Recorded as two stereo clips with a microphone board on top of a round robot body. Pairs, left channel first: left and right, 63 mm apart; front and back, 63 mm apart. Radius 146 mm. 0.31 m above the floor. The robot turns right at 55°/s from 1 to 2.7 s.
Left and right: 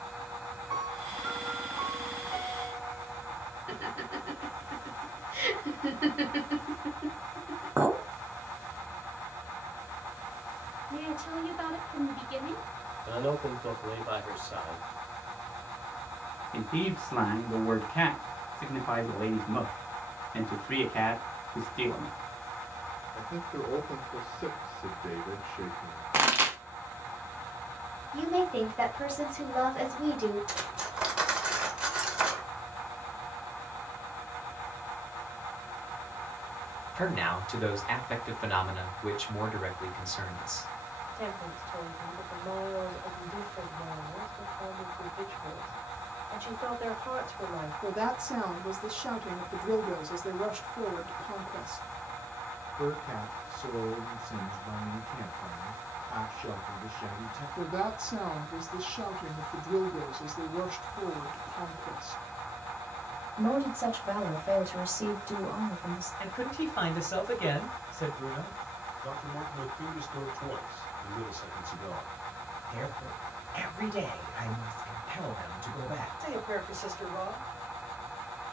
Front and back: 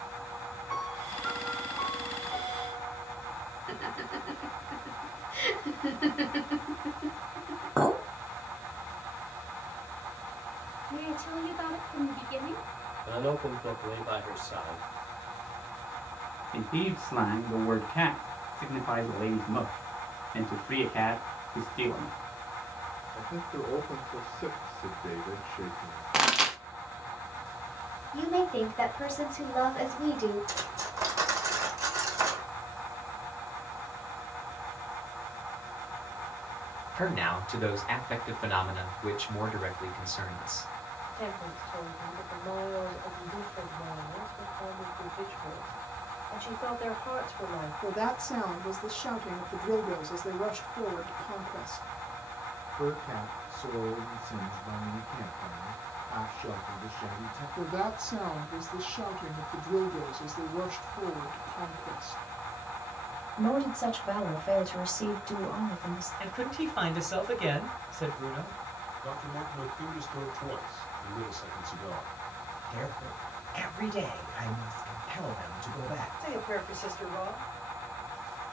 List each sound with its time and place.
0.7 s a piano: 85° right, 0.7 m; by 3.2 s 5° left, 0.7 m
3.7 s laughter: 45° right, 2.0 m
7.8 s a clink: 85° right, 1.0 m
10.9 s a woman speaking: 35° right, 1.7 m
13.1 s a man speaking: 145° right, 1.4 m
16.5 s a man speaking: 45° left, 1.1 m
23.1 s a man speaking: 35° right, 1.4 m
26.1 s a pop: 105° right, 0.9 m
28.1 s a woman speaking: 40° right, 1.8 m
30.5 s cutlery clinking: 160° right, 1.0 m
37.0 s a man speaking: 35° left, 1.6 m
41.2 s a woman speaking: 50° right, 1.6 m
47.8 s a woman speaking: 50° right, 0.9 m
52.8 s a man speaking: 155° right, 1.7 m
57.6 s a woman speaking: 135° right, 1.0 m
63.4 s a woman speaking: 65° right, 1.6 m
66.2 s a man speaking: 100° left, 1.0 m
69.0 s a man speaking: 110° right, 1.6 m
72.7 s a woman speaking: 65° right, 1.7 m
76.2 s a man speaking: 55° right, 1.5 m